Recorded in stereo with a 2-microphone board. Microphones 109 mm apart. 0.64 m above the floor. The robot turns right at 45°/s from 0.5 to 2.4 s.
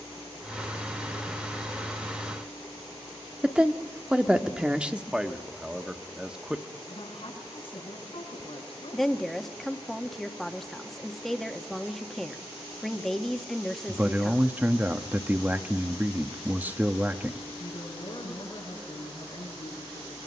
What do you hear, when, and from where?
3.4 s a woman speaking: 10° right (ahead or behind), 1.1 m
5.1 s a man speaking: 10° right (ahead or behind), 1.2 m
6.9 s a woman speaking: 55° left (ahead or behind), 7 m
8.9 s a woman speaking: centre (ahead or behind), 1.2 m
13.9 s a man speaking: 15° right (ahead or behind), 1.0 m
17.6 s a woman speaking: 45° left (ahead or behind), 9 m